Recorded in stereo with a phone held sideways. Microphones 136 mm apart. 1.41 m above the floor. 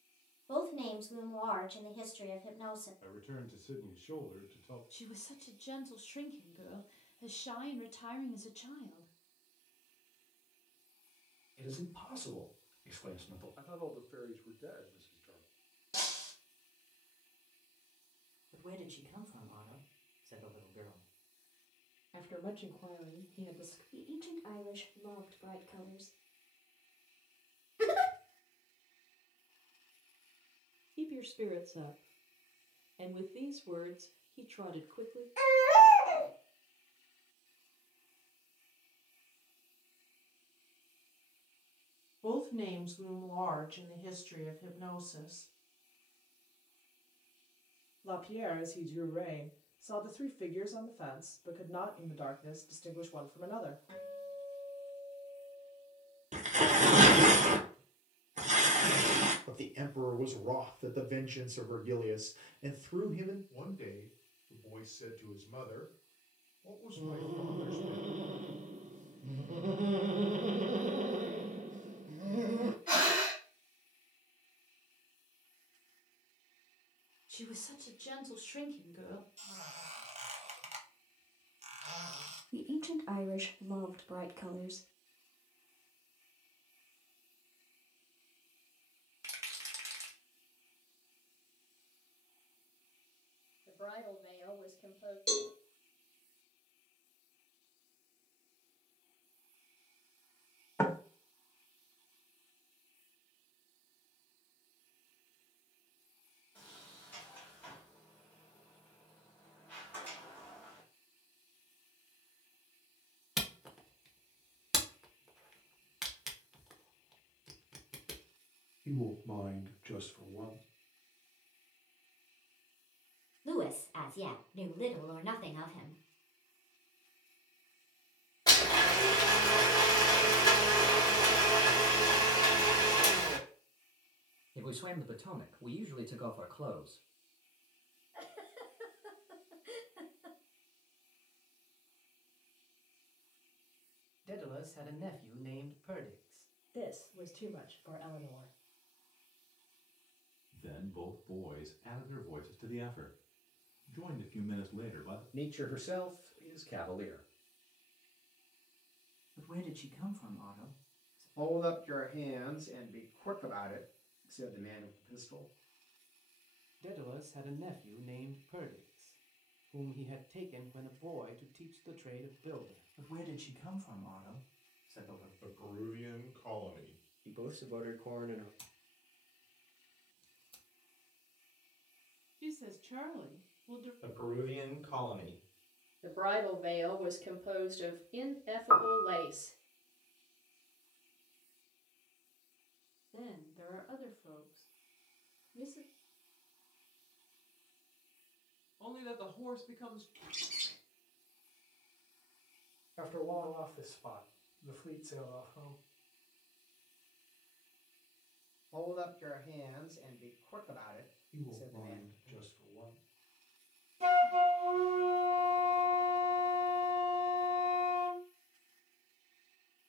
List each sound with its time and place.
0.5 s a woman speaking: 45° left (ahead or behind), 1.2 m
3.0 s a man speaking: 75° left (ahead or behind), 0.7 m
4.9 s a woman speaking: 60° left (ahead or behind), 0.7 m
11.6 s a man speaking: 10° left (ahead or behind), 1.5 m
13.6 s a man speaking: centre (ahead or behind), 0.9 m
15.9 s breaking glass: 25° left (ahead or behind), 1.5 m
18.5 s a man speaking: 65° right (ahead or behind), 0.9 m
22.1 s a woman speaking: 45° left (ahead or behind), 0.9 m
23.9 s a woman speaking: 30° left (ahead or behind), 0.9 m
27.8 s a giggle: 10° right (ahead or behind), 0.7 m
31.0 s a woman speaking: 55° right (ahead or behind), 0.5 m
35.4 s a baby crying: 65° left (ahead or behind), 1.6 m
42.2 s a woman speaking: 45° left (ahead or behind), 1.5 m
48.0 s a woman speaking: 45° left (ahead or behind), 1.4 m
53.9 s a guitar: 40° left (ahead or behind), 1.3 m
56.3 s tearing paper: 70° right (ahead or behind), 0.5 m
59.5 s a man speaking: 75° right (ahead or behind), 0.7 m
63.5 s a man speaking: 70° left (ahead or behind), 1.6 m
67.0 s laughter: 75° right (ahead or behind), 0.5 m
72.9 s breathing: 80° left, 1.6 m
77.3 s a woman speaking: 80° left, 1.0 m
79.4 s a squeak: 60° right (ahead or behind), 0.5 m
82.5 s a woman speaking: 20° right (ahead or behind), 0.7 m
89.2 s a rattle: 25° right (ahead or behind), 0.7 m
93.7 s a woman speaking: 45° left (ahead or behind), 1.2 m
95.3 s a cowbell: 5° left (ahead or behind), 1.3 m
100.8 s knocking: 20° left (ahead or behind), 0.5 m
106.5 s a sliding door: 10° left (ahead or behind), 1.4 m
113.4 s a camera shutter: centre (ahead or behind), 0.7 m
118.8 s a man speaking: 15° left (ahead or behind), 1.0 m
123.5 s a woman speaking: 55° left (ahead or behind), 1.0 m
128.5 s a blender: 30° left (ahead or behind), 0.9 m
134.6 s a man speaking: 40° right (ahead or behind), 0.6 m
138.1 s a giggle: 15° right (ahead or behind), 0.7 m
144.2 s a man speaking: centre (ahead or behind), 1.2 m
146.7 s a woman speaking: 65° left (ahead or behind), 1.3 m
150.5 s a man speaking: 75° left (ahead or behind), 1.9 m
155.3 s a man speaking: 70° left (ahead or behind), 0.7 m
159.4 s a man speaking: 10° left (ahead or behind), 1.7 m
161.4 s a man speaking: 75° left (ahead or behind), 1.8 m
166.8 s a man speaking: 60° right (ahead or behind), 0.6 m
173.0 s a man speaking: 30° left (ahead or behind), 1.5 m
175.4 s a man speaking: 10° left (ahead or behind), 1.3 m
177.2 s a man speaking: 70° right (ahead or behind), 0.6 m
178.6 s scissors: 45° left (ahead or behind), 0.6 m
182.4 s a woman speaking: 55° right (ahead or behind), 0.6 m
184.0 s a man speaking: 75° left (ahead or behind), 1.5 m
186.0 s a woman speaking: 75° right (ahead or behind), 0.7 m
188.7 s a piano: 5° left (ahead or behind), 0.5 m
193.1 s a woman speaking: 45° left (ahead or behind), 0.9 m
198.8 s a woman speaking: 40° left (ahead or behind), 1.1 m
200.2 s a bird: 80° right, 0.7 m
203.0 s a man speaking: 75° left (ahead or behind), 1.2 m
208.7 s a man speaking: 30° left (ahead or behind), 1.1 m
211.3 s a man speaking: 60° left (ahead or behind), 1.3 m
214.0 s a flute: 55° right (ahead or behind), 1.0 m